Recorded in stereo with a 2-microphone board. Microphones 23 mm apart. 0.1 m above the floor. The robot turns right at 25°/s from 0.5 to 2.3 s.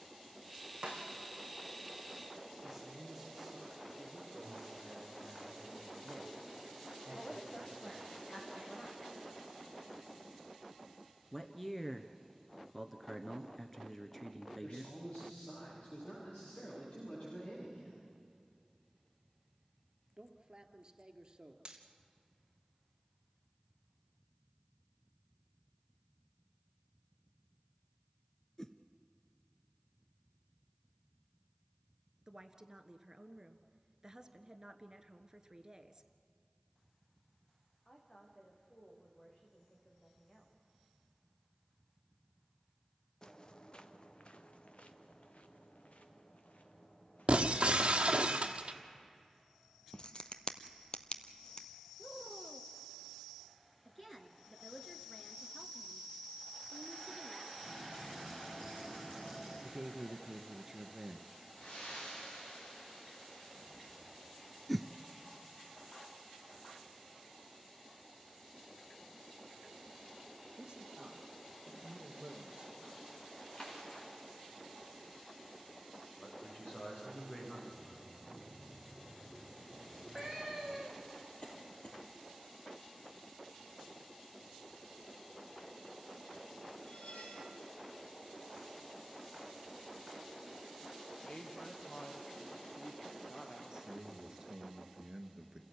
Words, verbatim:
What year? Called the cardinal after his retreating Your figure. Don't clap and stagger so. The wife did not leave her own room. The husband had not been at home for three days. I thought that a fool would worship and think of nothing else. Again, the villagers ran to help him, only to be left. Who gave you the painting to invent? This is odd. Only birds. But what you saw is nothing great art. Change my mind in the future, not ask. Sale was telling at the end of the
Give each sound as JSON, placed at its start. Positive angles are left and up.
{"t": 0.8, "sound": "a snare drum", "side_deg": -50, "distance_m": 4.0}
{"t": 2.6, "sound": "a man speaking", "side_deg": -10, "distance_m": 5.0}
{"t": 4.3, "sound": "a man speaking", "side_deg": -15, "distance_m": 5.0}
{"t": 7.1, "sound": "a woman speaking", "side_deg": 40, "distance_m": 4.5}
{"t": 11.3, "sound": "a man speaking", "side_deg": 15, "distance_m": 1.2}
{"t": 14.6, "sound": "a man speaking", "side_deg": 65, "distance_m": 9.0}
{"t": 20.2, "sound": "a man speaking", "side_deg": -35, "distance_m": 1.6}
{"t": 21.6, "sound": "a dropped coin", "side_deg": -35, "distance_m": 2.5}
{"t": 28.6, "sound": "a whoosh", "side_deg": 20, "distance_m": 0.8}
{"t": 32.3, "sound": "a woman speaking", "side_deg": -30, "distance_m": 1.2}
{"t": 37.9, "sound": "a woman speaking", "side_deg": 45, "distance_m": 5.5}
{"t": 43.2, "sound": "footsteps", "side_deg": 25, "distance_m": 1.3}
{"t": 47.3, "sound": "breaking glass", "side_deg": -50, "distance_m": 1.3}
{"t": 49.9, "sound": "a crack", "side_deg": 35, "distance_m": 0.9}
{"t": 52.0, "sound": "a woman speaking", "side_deg": 5, "distance_m": 1.6}
{"t": 57.6, "sound": "ticking", "side_deg": 60, "distance_m": 9.0}
{"t": 59.6, "sound": "a man speaking", "side_deg": -20, "distance_m": 1.2}
{"t": 61.5, "sound": "breathing", "side_deg": 50, "distance_m": 8.5}
{"t": 64.7, "sound": "a whoosh", "side_deg": 0, "distance_m": 0.7}
{"t": 70.6, "sound": "a man speaking", "side_deg": -35, "distance_m": 2.5}
{"t": 73.4, "sound": "a splash", "side_deg": 35, "distance_m": 4.5}
{"t": 76.2, "sound": "a man speaking", "side_deg": 35, "distance_m": 7.5}
{"t": 77.7, "sound": "keys jangling", "side_deg": -10, "distance_m": 2.5}
{"t": 79.8, "sound": "a cat meowing", "side_deg": -10, "distance_m": 4.5}
{"t": 81.4, "sound": "a cough", "side_deg": 55, "distance_m": 3.5}
{"t": 86.8, "sound": "cutlery clinking", "side_deg": 70, "distance_m": 2.5}
{"t": 91.2, "sound": "a woman speaking", "side_deg": 50, "distance_m": 3.0}
{"t": 93.7, "sound": "a man speaking", "side_deg": -30, "distance_m": 1.5}